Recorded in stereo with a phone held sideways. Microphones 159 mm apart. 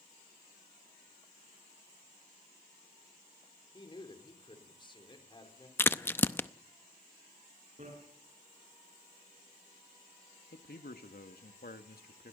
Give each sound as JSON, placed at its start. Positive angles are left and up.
{"t": 3.7, "sound": "a man speaking", "side_deg": 30, "distance_m": 4.0}
{"t": 5.8, "sound": "a crack", "side_deg": 15, "distance_m": 0.7}
{"t": 7.8, "sound": "a bicycle bell", "side_deg": -50, "distance_m": 8.5}
{"t": 10.5, "sound": "a man speaking", "side_deg": 75, "distance_m": 2.0}